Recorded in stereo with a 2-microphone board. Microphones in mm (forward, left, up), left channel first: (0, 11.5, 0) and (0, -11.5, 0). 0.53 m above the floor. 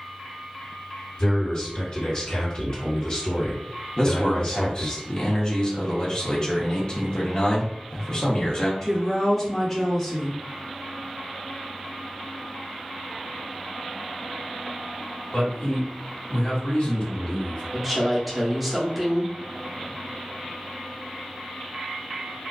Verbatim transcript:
Very respected ex-captain told me the story. This work affects the energies of the legislature in eighteen thirty-nine, and for some years after. It roused my jealousy. But he would have reason to believe. But shall I tell you something?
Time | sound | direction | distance
1.2 | a man speaking | 35° left (ahead or behind) | 1.9 m
4.0 | a man speaking | 35° left (ahead or behind) | 0.7 m
8.8 | a woman speaking | 15° left (ahead or behind) | 1.3 m
15.3 | a man speaking | 40° left (ahead or behind) | 1.3 m
17.7 | a woman speaking | 5° right (ahead or behind) | 0.7 m